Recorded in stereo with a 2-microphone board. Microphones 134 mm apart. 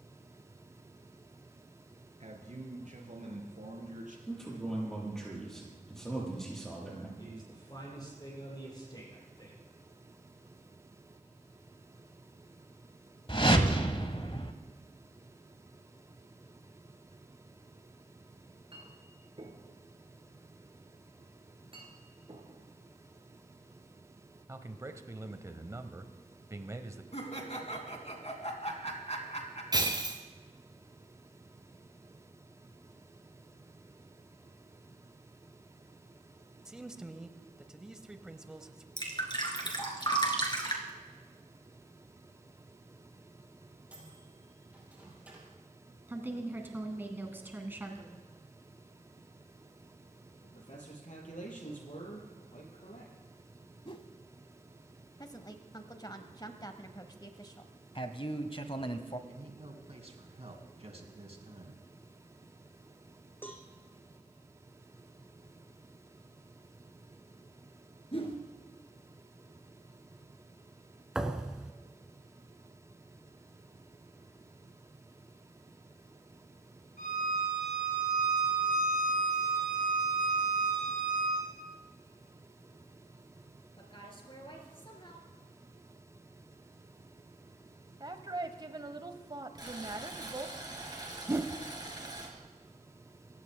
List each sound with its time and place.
2.2 s a man speaking: 55° right (ahead or behind), 3.5 m; by 4.2 s 75° right (ahead or behind), 5.5 m
4.3 s a man speaking: 5° left (ahead or behind), 7 m
7.2 s a man speaking: 30° left (ahead or behind), 9.5 m
13.3 s a whoosh: 40° left (ahead or behind), 1.2 m
18.4 s a clink: 45° right (ahead or behind), 3.5 m
24.5 s a man speaking: 20° right (ahead or behind), 1.1 m
27.1 s laughter: 55° left (ahead or behind), 3 m
29.7 s breaking glass: 30° right (ahead or behind), 2 m
36.6 s a man speaking: 5° right (ahead or behind), 1.0 m
39.0 s dripping: 35° left (ahead or behind), 3 m
43.9 s a microwave: 10° right (ahead or behind), 5.5 m
46.1 s a woman speaking: 15° right (ahead or behind), 1.9 m
50.4 s a man speaking: 70° left (ahead or behind), 6 m
53.9 s a whoosh: 40° left (ahead or behind), 0.8 m
55.2 s a woman speaking: 30° left (ahead or behind), 1.1 m
58.0 s a man speaking: 40° left (ahead or behind), 1.2 m
59.3 s a man speaking: 50° right (ahead or behind), 3 m
63.4 s a cowbell: 15° left (ahead or behind), 2 m
68.1 s a whoosh: 45° left (ahead or behind), 2.5 m
71.2 s a thud: 5° right (ahead or behind), 0.9 m
77.0 s a violin: 75° left (ahead or behind), 8.5 m
83.8 s a woman speaking: 40° left (ahead or behind), 4 m
88.0 s a woman speaking: 35° right (ahead or behind), 1.2 m
89.6 s boiling: 30° right (ahead or behind), 3.5 m
91.3 s a whoosh: 20° right (ahead or behind), 0.7 m